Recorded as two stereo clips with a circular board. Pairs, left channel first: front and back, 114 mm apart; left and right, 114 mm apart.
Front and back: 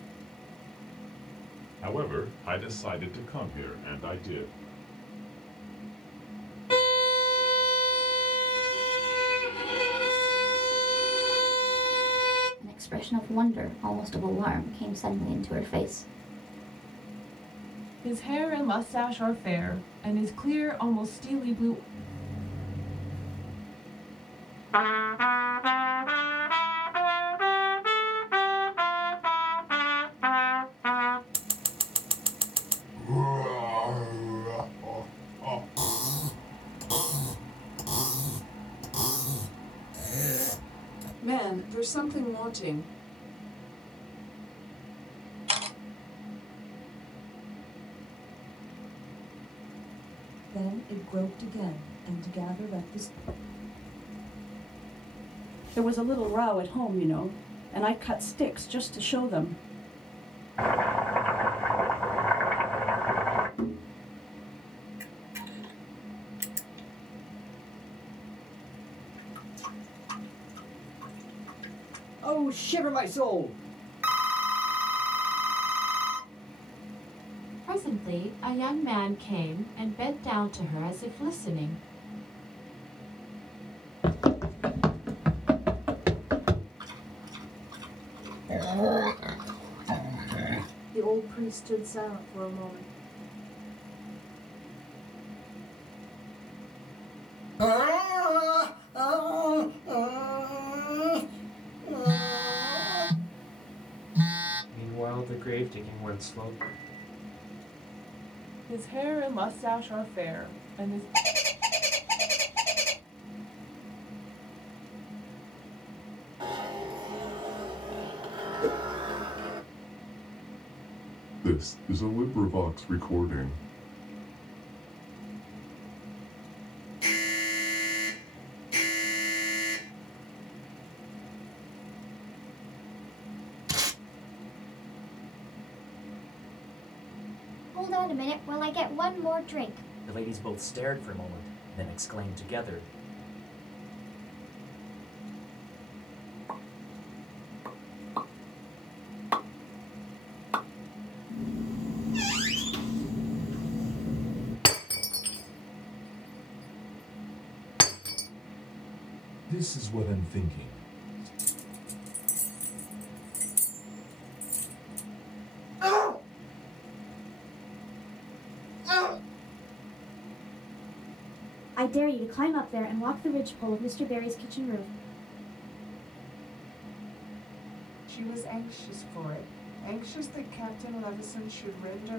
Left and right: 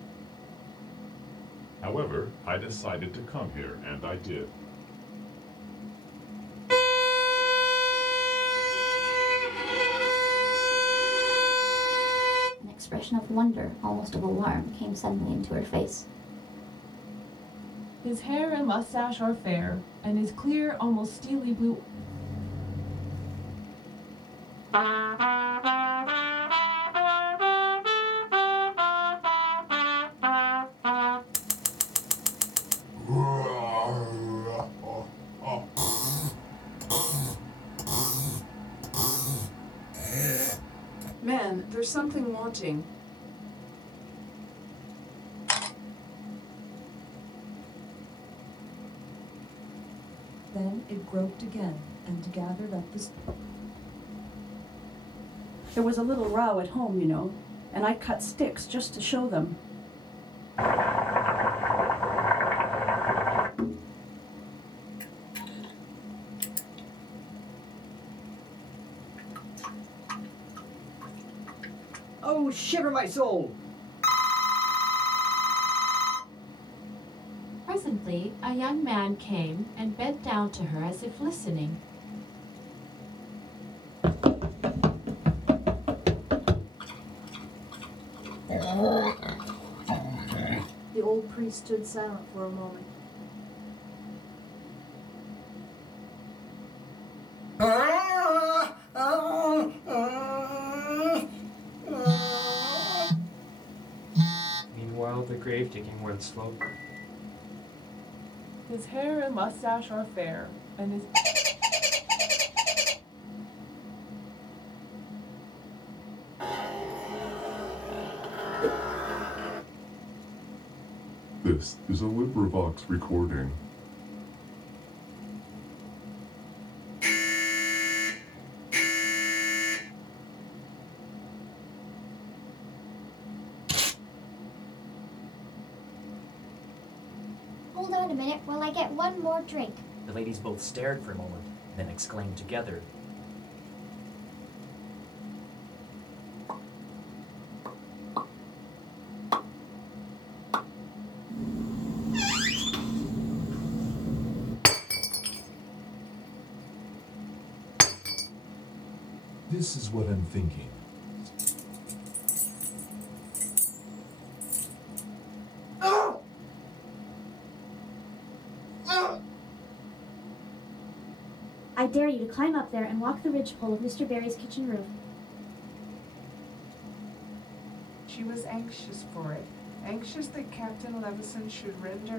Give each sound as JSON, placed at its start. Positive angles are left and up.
{"t": 1.8, "sound": "a man speaking", "azimuth_deg": 140, "distance_m": 1.1}
{"t": 6.7, "sound": "a violin", "azimuth_deg": 0, "distance_m": 1.0}
{"t": 12.6, "sound": "a woman speaking", "azimuth_deg": -115, "distance_m": 1.4}
{"t": 18.0, "sound": "a woman speaking", "azimuth_deg": -85, "distance_m": 1.9}
{"t": 21.9, "sound": "a microwave", "azimuth_deg": -30, "distance_m": 2.0}
{"t": 24.7, "sound": "a trumpet", "azimuth_deg": -70, "distance_m": 0.8}
{"t": 31.3, "sound": "scissors", "azimuth_deg": 180, "distance_m": 0.5}
{"t": 33.0, "sound": "laughter", "azimuth_deg": -70, "distance_m": 1.8}
{"t": 35.8, "sound": "cutlery clinking", "azimuth_deg": -20, "distance_m": 1.3}
{"t": 41.2, "sound": "a woman speaking", "azimuth_deg": -15, "distance_m": 2.5}
{"t": 45.5, "sound": "a camera shutter", "azimuth_deg": 155, "distance_m": 1.0}
{"t": 50.5, "sound": "a woman speaking", "azimuth_deg": -5, "distance_m": 2.5}
{"t": 53.2, "sound": "footsteps", "azimuth_deg": -55, "distance_m": 1.4}
{"t": 55.8, "sound": "a woman speaking", "azimuth_deg": -45, "distance_m": 1.5}
{"t": 60.6, "sound": "boiling", "azimuth_deg": 50, "distance_m": 1.5}
{"t": 63.6, "sound": "knocking", "azimuth_deg": 10, "distance_m": 2.0}
{"t": 65.0, "sound": "a camera shutter", "azimuth_deg": 120, "distance_m": 0.6}
{"t": 69.2, "sound": "a running tap", "azimuth_deg": 15, "distance_m": 2.0}
{"t": 72.2, "sound": "a man speaking", "azimuth_deg": -10, "distance_m": 2.0}
{"t": 74.0, "sound": "a phone ringing", "azimuth_deg": 130, "distance_m": 0.6}
{"t": 77.7, "sound": "a woman speaking", "azimuth_deg": -45, "distance_m": 2.0}
{"t": 84.0, "sound": "running footsteps", "azimuth_deg": -45, "distance_m": 0.6}
{"t": 86.8, "sound": "chewing", "azimuth_deg": 130, "distance_m": 0.6}
{"t": 90.9, "sound": "a woman speaking", "azimuth_deg": -55, "distance_m": 1.5}
{"t": 97.6, "sound": "crying", "azimuth_deg": 20, "distance_m": 2.5}
{"t": 102.0, "sound": "a phone buzzing", "azimuth_deg": -105, "distance_m": 0.5}
{"t": 104.7, "sound": "a man speaking", "azimuth_deg": -15, "distance_m": 1.5}
{"t": 106.6, "sound": "a piano", "azimuth_deg": -25, "distance_m": 1.8}
{"t": 108.7, "sound": "a woman speaking", "azimuth_deg": -140, "distance_m": 1.0}
{"t": 111.1, "sound": "a bird", "azimuth_deg": 45, "distance_m": 1.5}
{"t": 116.4, "sound": "a zipper", "azimuth_deg": -165, "distance_m": 0.9}
{"t": 118.6, "sound": "a whoosh", "azimuth_deg": -145, "distance_m": 0.6}
{"t": 121.4, "sound": "a man speaking", "azimuth_deg": -30, "distance_m": 1.4}
{"t": 127.0, "sound": "an alarm", "azimuth_deg": 20, "distance_m": 2.0}
{"t": 133.7, "sound": "tape being pulled", "azimuth_deg": -125, "distance_m": 0.6}
{"t": 137.7, "sound": "a woman speaking", "azimuth_deg": -60, "distance_m": 1.7}
{"t": 140.1, "sound": "a man speaking", "azimuth_deg": -20, "distance_m": 1.0}
{"t": 146.5, "sound": "a pop", "azimuth_deg": -115, "distance_m": 0.7}
{"t": 151.3, "sound": "a squeak", "azimuth_deg": -5, "distance_m": 1.8}
{"t": 154.7, "sound": "breaking glass", "azimuth_deg": 15, "distance_m": 1.1}
{"t": 159.5, "sound": "a man speaking", "azimuth_deg": -25, "distance_m": 2.0}
{"t": 161.4, "sound": "keys jangling", "azimuth_deg": -45, "distance_m": 0.7}
{"t": 165.8, "sound": "a shout", "azimuth_deg": -130, "distance_m": 1.3}
{"t": 171.8, "sound": "a woman speaking", "azimuth_deg": 20, "distance_m": 1.3}
{"t": 178.1, "sound": "a woman speaking", "azimuth_deg": 20, "distance_m": 1.8}